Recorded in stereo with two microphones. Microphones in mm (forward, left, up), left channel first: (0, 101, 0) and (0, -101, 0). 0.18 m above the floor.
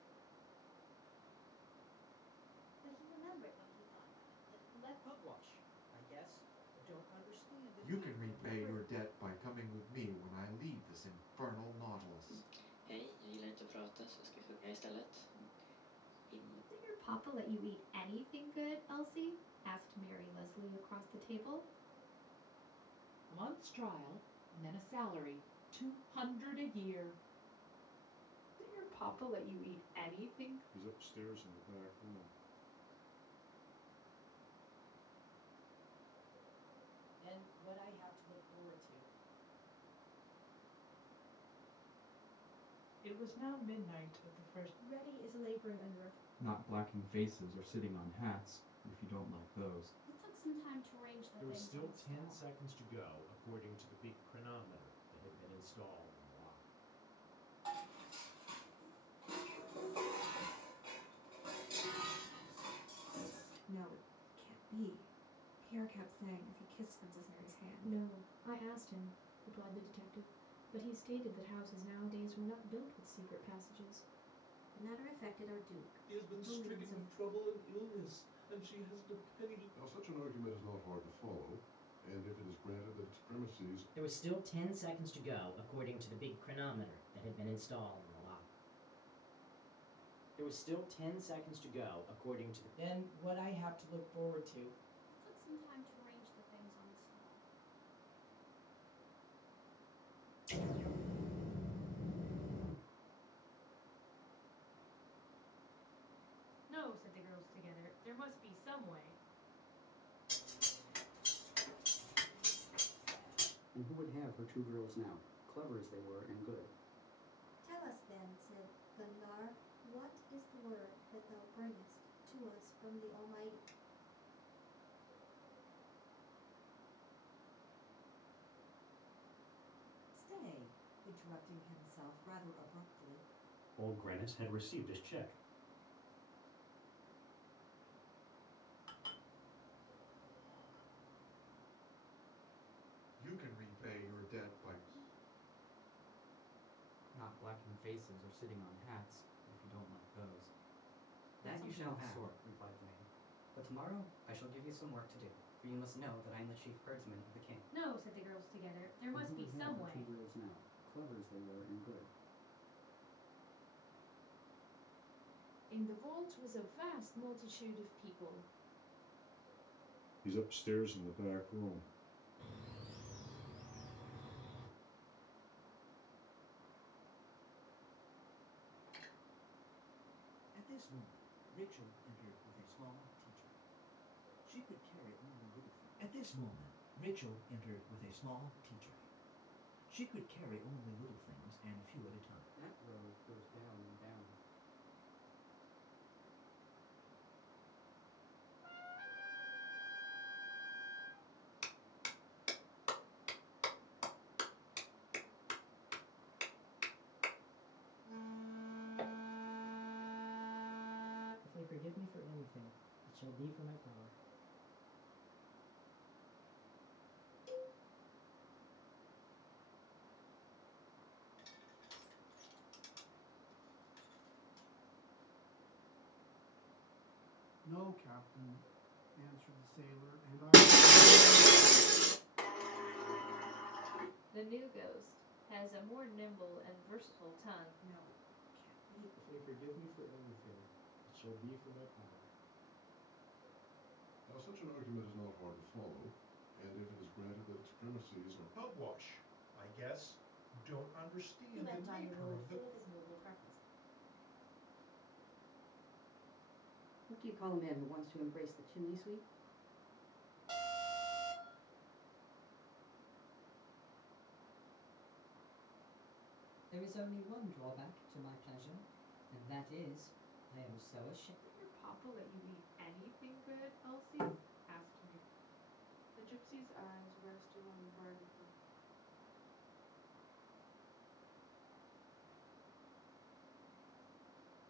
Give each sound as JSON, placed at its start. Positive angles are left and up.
{"t": 2.8, "sound": "a woman speaking", "side_deg": 30, "distance_m": 1.4}
{"t": 5.0, "sound": "a man speaking", "side_deg": -5, "distance_m": 1.4}
{"t": 7.8, "sound": "a man speaking", "side_deg": 20, "distance_m": 1.0}
{"t": 12.3, "sound": "singing", "side_deg": 35, "distance_m": 0.9}
{"t": 16.7, "sound": "a woman speaking", "side_deg": -30, "distance_m": 1.5}
{"t": 23.3, "sound": "a woman speaking", "side_deg": -40, "distance_m": 1.3}
{"t": 28.6, "sound": "a woman speaking", "side_deg": 10, "distance_m": 1.5}
{"t": 30.7, "sound": "a man speaking", "side_deg": -10, "distance_m": 1.6}
{"t": 37.2, "sound": "a woman speaking", "side_deg": -20, "distance_m": 1.4}
{"t": 43.0, "sound": "a woman speaking", "side_deg": 15, "distance_m": 1.8}
{"t": 44.8, "sound": "a woman speaking", "side_deg": 5, "distance_m": 1.3}
{"t": 46.4, "sound": "a man speaking", "side_deg": 20, "distance_m": 1.3}
{"t": 50.1, "sound": "a woman speaking", "side_deg": 25, "distance_m": 1.2}
{"t": 51.4, "sound": "a man speaking", "side_deg": 15, "distance_m": 1.3}
{"t": 57.6, "sound": "dishes clattering", "side_deg": -25, "distance_m": 1.1}
{"t": 63.7, "sound": "a woman speaking", "side_deg": -30, "distance_m": 1.5}
{"t": 67.8, "sound": "a woman speaking", "side_deg": -40, "distance_m": 2.0}
{"t": 74.8, "sound": "a woman speaking", "side_deg": -20, "distance_m": 2.5}
{"t": 76.1, "sound": "a man speaking", "side_deg": -35, "distance_m": 1.9}
{"t": 79.8, "sound": "a man speaking", "side_deg": -10, "distance_m": 1.0}
{"t": 84.0, "sound": "a man speaking", "side_deg": -45, "distance_m": 1.9}
{"t": 90.4, "sound": "a man speaking", "side_deg": 0, "distance_m": 1.0}
{"t": 92.8, "sound": "a woman speaking", "side_deg": -30, "distance_m": 1.2}
{"t": 95.1, "sound": "a woman speaking", "side_deg": 25, "distance_m": 1.0}
{"t": 100.5, "sound": "an explosion", "side_deg": 50, "distance_m": 1.1}
{"t": 106.7, "sound": "a woman speaking", "side_deg": 0, "distance_m": 1.4}
{"t": 110.3, "sound": "scissors", "side_deg": 5, "distance_m": 1.7}
{"t": 113.7, "sound": "a man speaking", "side_deg": -5, "distance_m": 1.1}
{"t": 117.6, "sound": "a woman speaking", "side_deg": -20, "distance_m": 2.0}
{"t": 123.7, "sound": "a finger snap", "side_deg": 15, "distance_m": 1.0}
{"t": 130.1, "sound": "a woman speaking", "side_deg": -15, "distance_m": 1.0}
{"t": 133.8, "sound": "a man speaking", "side_deg": 25, "distance_m": 1.1}
{"t": 138.9, "sound": "dishes clattering", "side_deg": 20, "distance_m": 0.8}
{"t": 143.2, "sound": "a man speaking", "side_deg": -20, "distance_m": 1.7}
{"t": 144.9, "sound": "whispering", "side_deg": -20, "distance_m": 1.6}
{"t": 147.1, "sound": "a man speaking", "side_deg": 0, "distance_m": 1.1}
{"t": 151.4, "sound": "a man speaking", "side_deg": -25, "distance_m": 1.9}
{"t": 157.7, "sound": "a woman speaking", "side_deg": 20, "distance_m": 1.1}
{"t": 159.1, "sound": "a man speaking", "side_deg": 30, "distance_m": 1.7}
{"t": 165.7, "sound": "a woman speaking", "side_deg": -25, "distance_m": 1.8}
{"t": 170.2, "sound": "a man speaking", "side_deg": 35, "distance_m": 1.4}
{"t": 172.4, "sound": "a bird", "side_deg": -10, "distance_m": 1.9}
{"t": 178.9, "sound": "cutlery clinking", "side_deg": -50, "distance_m": 1.4}
{"t": 180.5, "sound": "a man speaking", "side_deg": -10, "distance_m": 1.5}
{"t": 186.0, "sound": "a man speaking", "side_deg": 35, "distance_m": 1.7}
{"t": 192.6, "sound": "a man speaking", "side_deg": -10, "distance_m": 1.8}
{"t": 198.6, "sound": "a trumpet", "side_deg": -20, "distance_m": 0.7}
{"t": 201.6, "sound": "a clap", "side_deg": 40, "distance_m": 1.0}
{"t": 208.0, "sound": "a flute", "side_deg": -45, "distance_m": 0.6}
{"t": 211.4, "sound": "a man speaking", "side_deg": 20, "distance_m": 1.6}
{"t": 217.5, "sound": "a cowbell", "side_deg": 40, "distance_m": 0.7}
{"t": 221.4, "sound": "crushing", "side_deg": 20, "distance_m": 1.2}
{"t": 227.6, "sound": "a man speaking", "side_deg": 5, "distance_m": 1.5}
{"t": 230.5, "sound": "breaking glass", "side_deg": -70, "distance_m": 0.5}
{"t": 232.4, "sound": "a sliding door", "side_deg": 5, "distance_m": 0.7}
{"t": 234.3, "sound": "a woman speaking", "side_deg": -25, "distance_m": 1.7}
{"t": 237.8, "sound": "a woman speaking", "side_deg": -25, "distance_m": 2.0}
{"t": 239.2, "sound": "a man speaking", "side_deg": -30, "distance_m": 1.4}
{"t": 244.3, "sound": "a man speaking", "side_deg": -40, "distance_m": 1.6}
{"t": 248.6, "sound": "a man speaking", "side_deg": -15, "distance_m": 2.0}
{"t": 251.6, "sound": "a woman speaking", "side_deg": -25, "distance_m": 2.0}
{"t": 257.1, "sound": "a man speaking", "side_deg": 5, "distance_m": 1.1}
{"t": 260.5, "sound": "an alarm", "side_deg": -25, "distance_m": 0.9}
{"t": 266.7, "sound": "a man speaking", "side_deg": 25, "distance_m": 1.1}
{"t": 271.4, "sound": "a woman speaking", "side_deg": -10, "distance_m": 1.2}
{"t": 274.2, "sound": "knocking", "side_deg": 30, "distance_m": 0.8}
{"t": 276.2, "sound": "a woman speaking", "side_deg": 10, "distance_m": 1.0}